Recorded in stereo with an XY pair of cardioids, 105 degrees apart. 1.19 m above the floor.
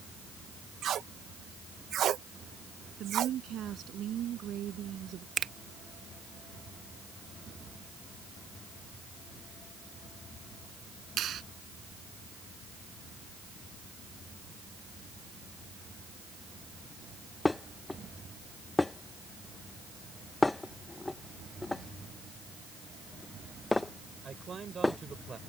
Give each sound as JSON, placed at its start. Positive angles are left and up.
{"t": 0.8, "sound": "tape being pulled", "azimuth_deg": -65}
{"t": 3.0, "sound": "a woman speaking", "azimuth_deg": -60}
{"t": 5.4, "sound": "a finger snap", "azimuth_deg": -55}
{"t": 11.2, "sound": "a clap", "azimuth_deg": -60}
{"t": 17.4, "sound": "dishes clattering", "azimuth_deg": 15}
{"t": 24.2, "sound": "a man speaking", "azimuth_deg": -35}